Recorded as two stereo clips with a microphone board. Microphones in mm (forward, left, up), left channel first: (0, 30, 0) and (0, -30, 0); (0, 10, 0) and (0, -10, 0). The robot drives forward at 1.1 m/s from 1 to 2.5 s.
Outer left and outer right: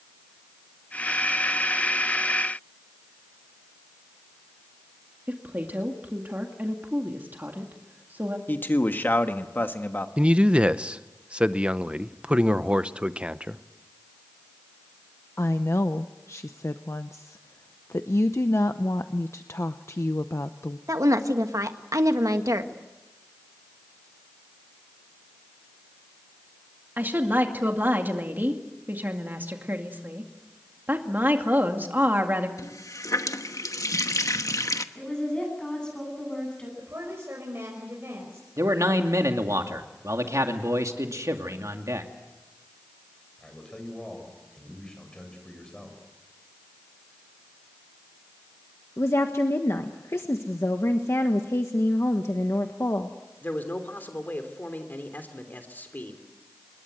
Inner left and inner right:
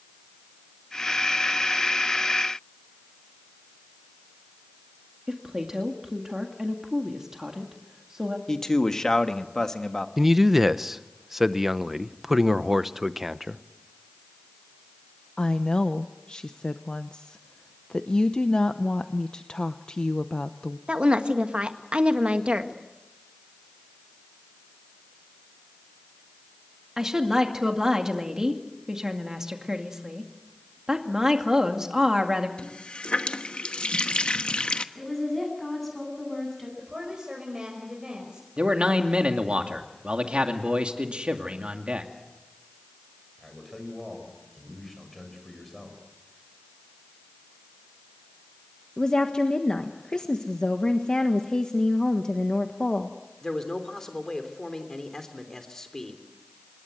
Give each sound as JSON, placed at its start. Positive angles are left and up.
{"t": 5.3, "sound": "a woman speaking", "side_deg": -35, "distance_m": 1.8}
{"t": 8.5, "sound": "a man speaking", "side_deg": 35, "distance_m": 1.3}
{"t": 10.2, "sound": "a man speaking", "side_deg": -20, "distance_m": 0.8}
{"t": 15.4, "sound": "a woman speaking", "side_deg": 55, "distance_m": 0.8}
{"t": 20.9, "sound": "a woman speaking", "side_deg": -75, "distance_m": 1.6}
{"t": 27.0, "sound": "a woman speaking", "side_deg": -35, "distance_m": 2.5}
{"t": 32.6, "sound": "a running tap", "side_deg": 75, "distance_m": 1.0}
{"t": 35.0, "sound": "a woman speaking", "side_deg": 15, "distance_m": 10.0}
{"t": 36.8, "sound": "a woman speaking", "side_deg": -40, "distance_m": 6.0}
{"t": 38.6, "sound": "a man speaking", "side_deg": -65, "distance_m": 2.5}
{"t": 43.4, "sound": "a man speaking", "side_deg": 15, "distance_m": 7.0}
{"t": 49.0, "sound": "a woman speaking", "side_deg": 55, "distance_m": 1.4}
{"t": 53.4, "sound": "a man speaking", "side_deg": 35, "distance_m": 3.0}